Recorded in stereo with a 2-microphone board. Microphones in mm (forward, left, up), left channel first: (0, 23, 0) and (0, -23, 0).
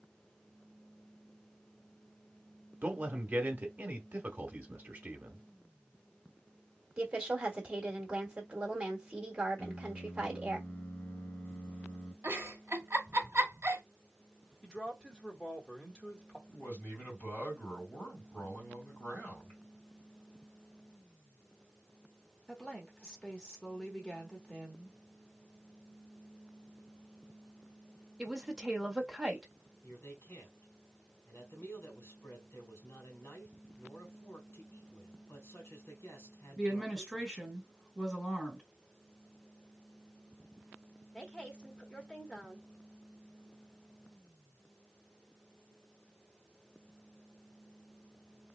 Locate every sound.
2.8 s a man speaking: 40° right (ahead or behind), 1.0 m
7.0 s a woman speaking: 25° right (ahead or behind), 1.3 m
9.6 s singing: 50° left (ahead or behind), 1.0 m
12.2 s a giggle: 55° right (ahead or behind), 0.9 m
14.6 s a man speaking: 15° left (ahead or behind), 1.1 m
16.5 s a man speaking: 30° left (ahead or behind), 2.5 m
22.5 s a woman speaking: 10° left (ahead or behind), 0.9 m
28.2 s a woman speaking: 10° right (ahead or behind), 1.0 m
29.8 s a man speaking: 55° left (ahead or behind), 1.9 m
36.6 s a woman speaking: 10° left (ahead or behind), 1.8 m
41.1 s a woman speaking: 15° left (ahead or behind), 1.0 m